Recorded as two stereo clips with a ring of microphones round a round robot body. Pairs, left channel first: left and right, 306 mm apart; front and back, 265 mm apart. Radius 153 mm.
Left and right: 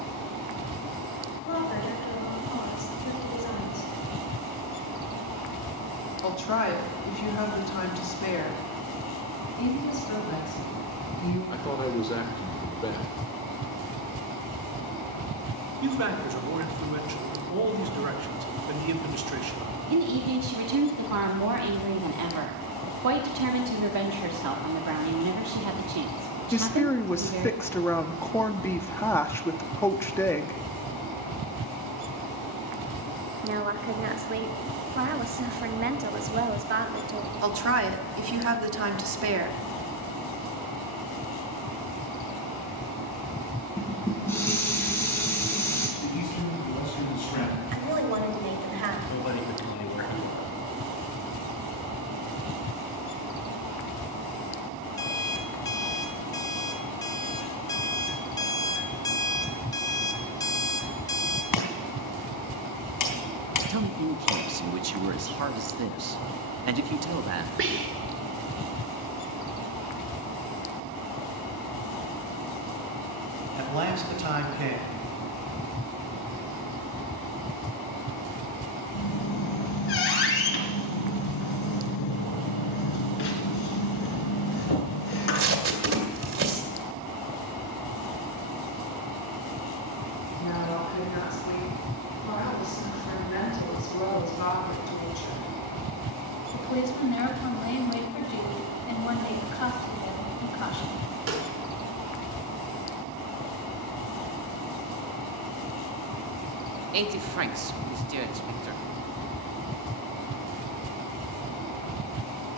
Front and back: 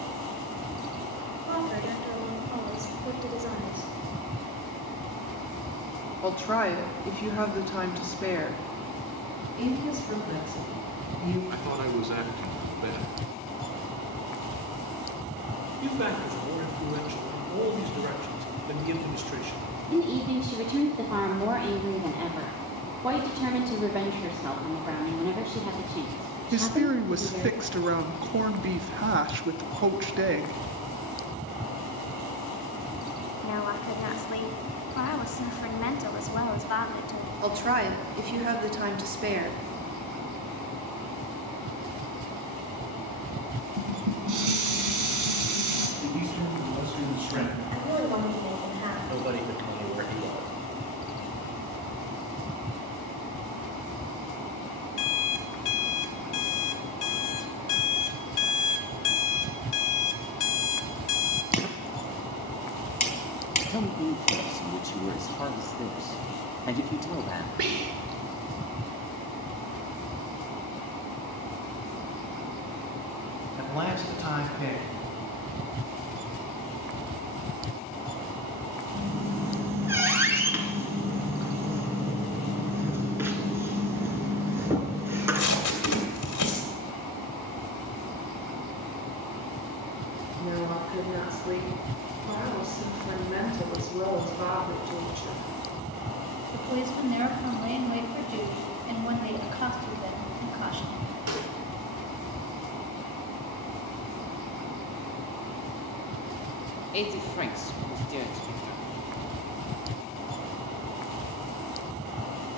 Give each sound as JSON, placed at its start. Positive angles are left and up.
{"t": 1.4, "sound": "a woman speaking", "azimuth_deg": 145, "distance_m": 3.5}
{"t": 6.2, "sound": "a woman speaking", "azimuth_deg": 80, "distance_m": 1.6}
{"t": 9.6, "sound": "a woman speaking", "azimuth_deg": 120, "distance_m": 7.5}
{"t": 11.5, "sound": "a man speaking", "azimuth_deg": 165, "distance_m": 1.9}
{"t": 15.8, "sound": "a man speaking", "azimuth_deg": -125, "distance_m": 2.5}
{"t": 19.9, "sound": "a woman speaking", "azimuth_deg": -100, "distance_m": 1.3}
{"t": 26.5, "sound": "a woman speaking", "azimuth_deg": 170, "distance_m": 1.0}
{"t": 33.4, "sound": "a woman speaking", "azimuth_deg": -35, "distance_m": 1.1}
{"t": 37.4, "sound": "a woman speaking", "azimuth_deg": -125, "distance_m": 1.5}
{"t": 43.8, "sound": "dishes clattering", "azimuth_deg": 175, "distance_m": 4.0}
{"t": 46.0, "sound": "a man speaking", "azimuth_deg": 95, "distance_m": 6.0}
{"t": 47.7, "sound": "a woman speaking", "azimuth_deg": -105, "distance_m": 3.5}
{"t": 49.1, "sound": "a man speaking", "azimuth_deg": 125, "distance_m": 3.5}
{"t": 55.0, "sound": "an alarm clock", "azimuth_deg": 10, "distance_m": 1.8}
{"t": 61.5, "sound": "chopping", "azimuth_deg": 65, "distance_m": 3.5}
{"t": 63.7, "sound": "a man speaking", "azimuth_deg": -75, "distance_m": 0.8}
{"t": 67.6, "sound": "whispering", "azimuth_deg": -140, "distance_m": 1.8}
{"t": 73.5, "sound": "a man speaking", "azimuth_deg": -100, "distance_m": 3.0}
{"t": 79.0, "sound": "a squeak", "azimuth_deg": 100, "distance_m": 3.0}
{"t": 85.1, "sound": "tape being pulled", "azimuth_deg": -40, "distance_m": 2.5}
{"t": 90.4, "sound": "a woman speaking", "azimuth_deg": 110, "distance_m": 9.0}
{"t": 96.5, "sound": "a woman speaking", "azimuth_deg": 120, "distance_m": 4.0}
{"t": 101.3, "sound": "a snare drum", "azimuth_deg": -140, "distance_m": 6.0}
{"t": 106.9, "sound": "a man speaking", "azimuth_deg": -65, "distance_m": 1.1}